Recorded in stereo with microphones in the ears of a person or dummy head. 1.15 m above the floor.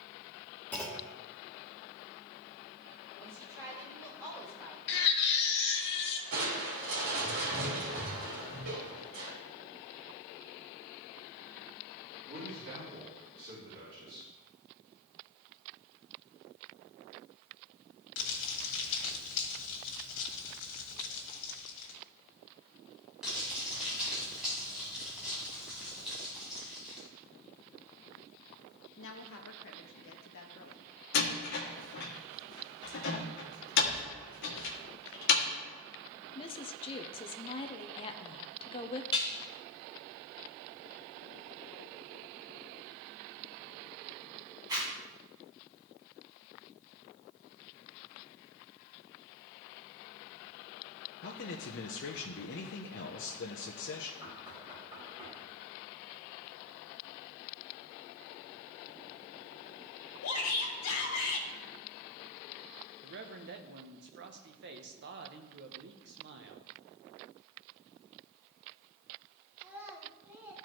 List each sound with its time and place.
0.7 s a clunk: 10° left (ahead or behind), 1.2 m
3.2 s a woman speaking: 15° right (ahead or behind), 3.5 m
4.9 s a baby crying: 60° left (ahead or behind), 1.0 m
6.3 s crushing: 65° right (ahead or behind), 2.5 m
12.2 s a man speaking: 40° right (ahead or behind), 3.5 m
18.2 s crumpling: 65° left (ahead or behind), 1.8 m
23.2 s crumpling: centre (ahead or behind), 3 m
29.0 s a woman speaking: 65° left (ahead or behind), 1.1 m
31.1 s a door slam: 60° left (ahead or behind), 1.3 m
36.4 s a woman speaking: 25° left (ahead or behind), 0.6 m
39.1 s dishes clattering: 25° left (ahead or behind), 0.9 m
44.7 s a zipper: 15° right (ahead or behind), 3 m
51.2 s a man speaking: 55° left (ahead or behind), 0.7 m
54.2 s knocking: 15° right (ahead or behind), 4 m
60.2 s a shout: 75° left (ahead or behind), 0.8 m
63.0 s a man speaking: 50° right (ahead or behind), 0.8 m
69.6 s a child speaking: 5° right (ahead or behind), 1.5 m